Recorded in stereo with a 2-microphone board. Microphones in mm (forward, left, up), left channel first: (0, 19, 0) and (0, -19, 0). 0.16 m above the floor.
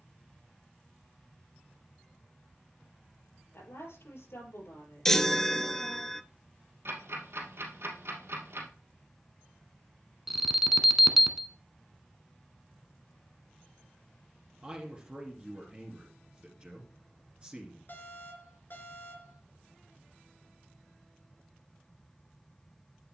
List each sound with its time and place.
3.5 s a woman speaking: 70° left (ahead or behind), 4.5 m
5.0 s a chime: 10° left (ahead or behind), 0.5 m
6.8 s ticking: 65° right (ahead or behind), 2.5 m
10.3 s an alarm: 5° right (ahead or behind), 0.9 m
14.6 s a man speaking: 25° right (ahead or behind), 2.5 m
17.9 s an alarm: 50° left (ahead or behind), 3 m